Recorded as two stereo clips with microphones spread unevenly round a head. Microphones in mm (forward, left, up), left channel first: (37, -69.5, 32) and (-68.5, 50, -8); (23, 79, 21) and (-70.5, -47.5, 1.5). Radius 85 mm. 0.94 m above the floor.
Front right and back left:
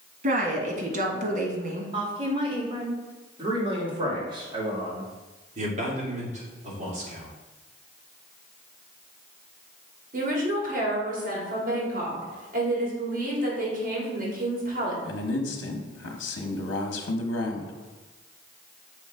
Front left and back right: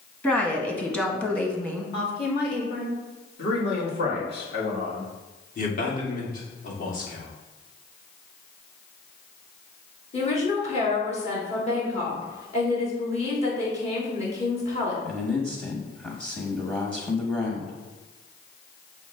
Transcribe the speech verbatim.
Try it if you don't believe me. Off came my apron. Three million francs, I went on. The abandonment of Moscow. The original pair were sent from Bangkok, and it is believed that they came from the king's palace. And an instinct that seemed to rise from the ground.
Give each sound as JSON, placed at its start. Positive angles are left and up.
{"t": 0.2, "sound": "a woman speaking", "azimuth_deg": 140, "distance_m": 1.4}
{"t": 1.9, "sound": "a woman speaking", "azimuth_deg": 75, "distance_m": 2.0}
{"t": 3.4, "sound": "a man speaking", "azimuth_deg": 70, "distance_m": 2.5}
{"t": 5.5, "sound": "a man speaking", "azimuth_deg": 90, "distance_m": 2.0}
{"t": 10.1, "sound": "a woman speaking", "azimuth_deg": 100, "distance_m": 2.5}
{"t": 15.1, "sound": "a man speaking", "azimuth_deg": -35, "distance_m": 1.0}